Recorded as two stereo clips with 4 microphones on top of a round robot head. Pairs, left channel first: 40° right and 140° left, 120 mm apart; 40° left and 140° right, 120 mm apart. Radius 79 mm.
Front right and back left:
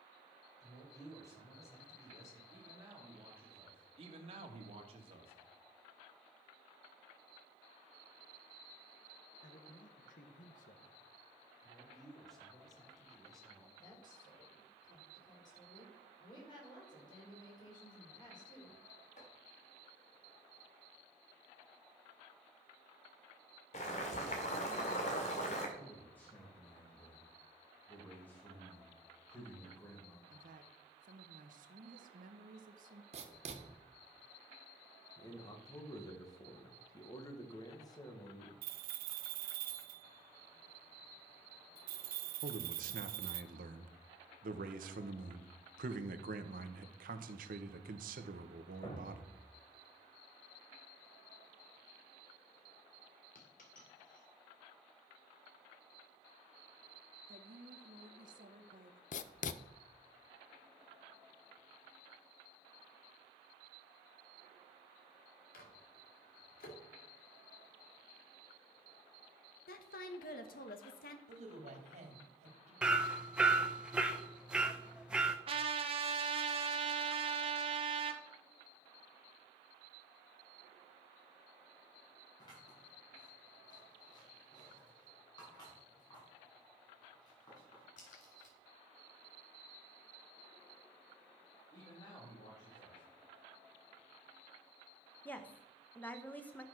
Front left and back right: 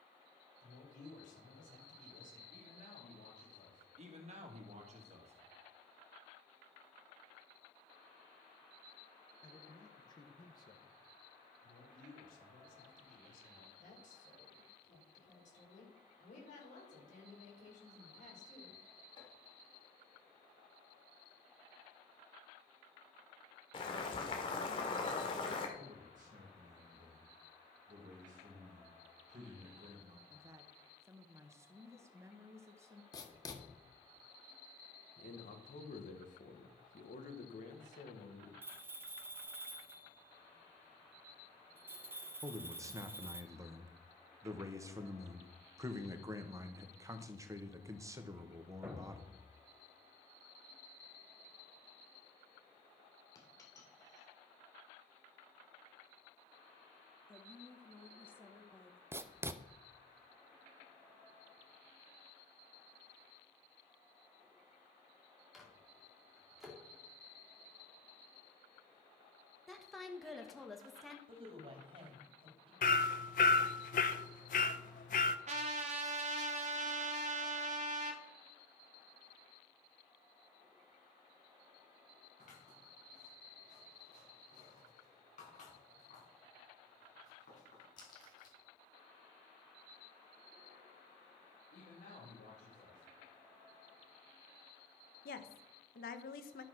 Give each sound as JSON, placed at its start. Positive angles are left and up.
{"t": 0.6, "sound": "a man speaking", "azimuth_deg": 25, "distance_m": 5.0}
{"t": 2.5, "sound": "a man speaking", "azimuth_deg": 65, "distance_m": 2.0}
{"t": 4.0, "sound": "a man speaking", "azimuth_deg": -175, "distance_m": 2.0}
{"t": 9.4, "sound": "a man speaking", "azimuth_deg": -15, "distance_m": 1.4}
{"t": 11.6, "sound": "a man speaking", "azimuth_deg": 45, "distance_m": 3.5}
{"t": 13.8, "sound": "a woman speaking", "azimuth_deg": 15, "distance_m": 5.5}
{"t": 19.2, "sound": "chopping", "azimuth_deg": -15, "distance_m": 3.0}
{"t": 23.7, "sound": "boiling", "azimuth_deg": -10, "distance_m": 1.8}
{"t": 25.8, "sound": "a man speaking", "azimuth_deg": -115, "distance_m": 2.5}
{"t": 30.3, "sound": "a woman speaking", "azimuth_deg": 155, "distance_m": 1.2}
{"t": 33.1, "sound": "writing", "azimuth_deg": 100, "distance_m": 1.6}
{"t": 35.2, "sound": "a man speaking", "azimuth_deg": 20, "distance_m": 1.9}
{"t": 38.6, "sound": "a bell", "azimuth_deg": 150, "distance_m": 0.5}
{"t": 42.4, "sound": "a man speaking", "azimuth_deg": 155, "distance_m": 1.1}
{"t": 48.8, "sound": "a thud", "azimuth_deg": -75, "distance_m": 1.3}
{"t": 53.4, "sound": "a dropped coin", "azimuth_deg": -20, "distance_m": 2.0}
{"t": 57.3, "sound": "a woman speaking", "azimuth_deg": 115, "distance_m": 1.1}
{"t": 59.1, "sound": "writing", "azimuth_deg": -65, "distance_m": 0.6}
{"t": 65.5, "sound": "a microwave", "azimuth_deg": -50, "distance_m": 2.5}
{"t": 69.7, "sound": "a woman speaking", "azimuth_deg": -50, "distance_m": 1.3}
{"t": 71.3, "sound": "a woman speaking", "azimuth_deg": 170, "distance_m": 2.5}
{"t": 72.8, "sound": "hammering", "azimuth_deg": 55, "distance_m": 0.6}
{"t": 75.5, "sound": "a trumpet", "azimuth_deg": -175, "distance_m": 1.4}
{"t": 82.4, "sound": "scissors", "azimuth_deg": 15, "distance_m": 6.0}
{"t": 88.0, "sound": "a crack", "azimuth_deg": -15, "distance_m": 3.5}
{"t": 91.7, "sound": "a man speaking", "azimuth_deg": 20, "distance_m": 3.5}
{"t": 95.2, "sound": "a woman speaking", "azimuth_deg": 35, "distance_m": 1.0}